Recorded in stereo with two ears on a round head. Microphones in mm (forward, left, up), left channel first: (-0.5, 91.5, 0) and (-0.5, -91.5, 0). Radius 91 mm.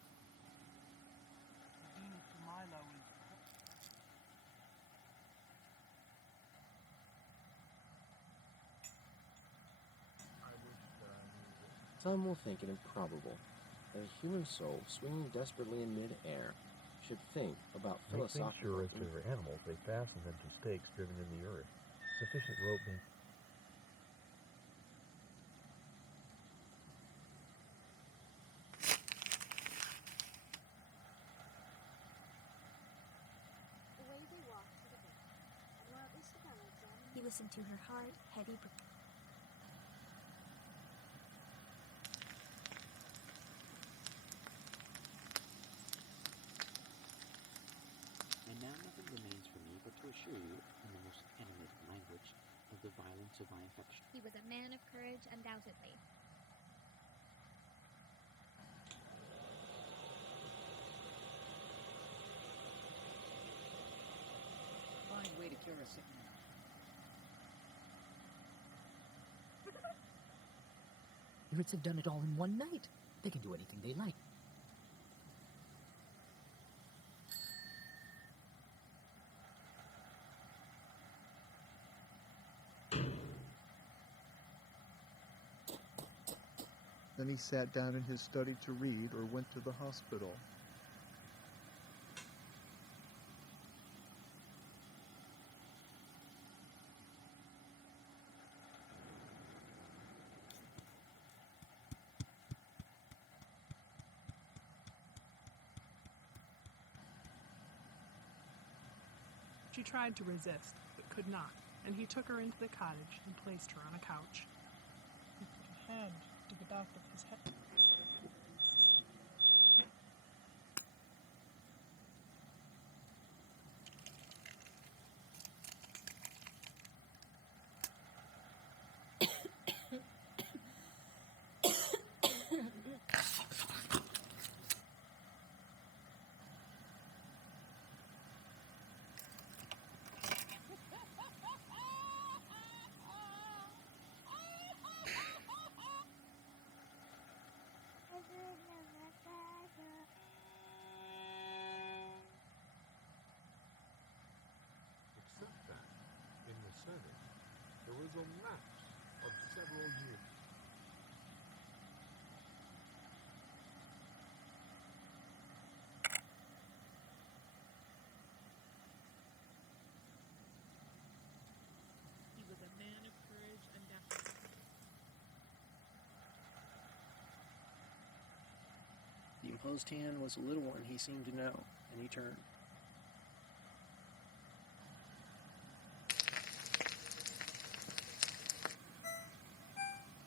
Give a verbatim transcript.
Medina to Milo is Some will think it improbable that a human soul swinging desperately in mid-air should think about philosophical... Make sure as to their animals, they fasten them to stakes driven in the earth. Sufficient rope being... Away they walked to the bed, and while Isabella examined... He listened to her hard, heavy... And now nothing remains for me but to assure you, in the most animated language, of the violence of my affection. He was a man of courage, undoubtedly. Fine way to cure a sick man. Spirits have done it all in one night. They can do anything they like. Then he sat down in his study to read or went to the hospital. She tried to resist, but could not, and he took her into the cottage and placed her on a couch. He put a hand to the back of his head. Except that, in the Senate, there was a lapse of several years. He was a man of courage and destiny. The imposed hand was a little one he seemed to know, and he turned.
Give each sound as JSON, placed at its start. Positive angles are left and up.
{"t": 1.8, "sound": "a woman speaking", "side_deg": 5}
{"t": 3.5, "sound": "crumpling", "side_deg": -70}
{"t": 8.8, "sound": "cutlery clinking", "side_deg": -30}
{"t": 10.4, "sound": "a man speaking", "side_deg": -65}
{"t": 12.0, "sound": "a man speaking", "side_deg": 25}
{"t": 18.1, "sound": "a man speaking", "side_deg": -10}
{"t": 22.0, "sound": "a squeak", "side_deg": 5}
{"t": 28.7, "sound": "crumpling", "side_deg": -40}
{"t": 34.0, "sound": "a woman speaking", "side_deg": 20}
{"t": 37.1, "sound": "a woman speaking", "side_deg": 80}
{"t": 38.8, "sound": "a finger snap", "side_deg": -75}
{"t": 42.0, "sound": "frying", "side_deg": -65}
{"t": 48.5, "sound": "a man speaking", "side_deg": -30}
{"t": 54.1, "sound": "a woman speaking", "side_deg": -45}
{"t": 58.9, "sound": "a hair dryer", "side_deg": -60}
{"t": 65.1, "sound": "a woman speaking", "side_deg": -45}
{"t": 69.7, "sound": "a giggle", "side_deg": 10}
{"t": 71.5, "sound": "a man speaking", "side_deg": -20}
{"t": 77.3, "sound": "a bicycle bell", "side_deg": -65}
{"t": 82.9, "sound": "a door slam", "side_deg": 30}
{"t": 85.7, "sound": "running footsteps", "side_deg": -30}
{"t": 87.2, "sound": "a man speaking", "side_deg": 20}
{"t": 92.1, "sound": "dripping", "side_deg": 0}
{"t": 98.9, "sound": "an explosion", "side_deg": -50}
{"t": 100.5, "sound": "tape being pulled", "side_deg": 60}
{"t": 109.7, "sound": "a woman speaking", "side_deg": -80}
{"t": 115.4, "sound": "a woman speaking", "side_deg": -30}
{"t": 117.5, "sound": "a fire alarm", "side_deg": -40}
{"t": 120.8, "sound": "breaking glass", "side_deg": 10}
{"t": 123.9, "sound": "crushing", "side_deg": -45}
{"t": 129.2, "sound": "a cough", "side_deg": -25}
{"t": 133.1, "sound": "chewing", "side_deg": -70}
{"t": 139.2, "sound": "keys jangling", "side_deg": -40}
{"t": 140.7, "sound": "laughter", "side_deg": -25}
{"t": 145.0, "sound": "a gunshot", "side_deg": -50}
{"t": 148.1, "sound": "singing", "side_deg": 10}
{"t": 150.2, "sound": "a violin", "side_deg": 35}
{"t": 155.2, "sound": "a man speaking", "side_deg": -85}
{"t": 159.2, "sound": "a squeak", "side_deg": -45}
{"t": 166.0, "sound": "a camera shutter", "side_deg": -10}
{"t": 172.4, "sound": "a woman speaking", "side_deg": -30}
{"t": 174.1, "sound": "a dropped coin", "side_deg": -60}
{"t": 179.4, "sound": "a man speaking", "side_deg": 40}
{"t": 186.1, "sound": "frying", "side_deg": 45}
{"t": 189.0, "sound": "a ringtone", "side_deg": 40}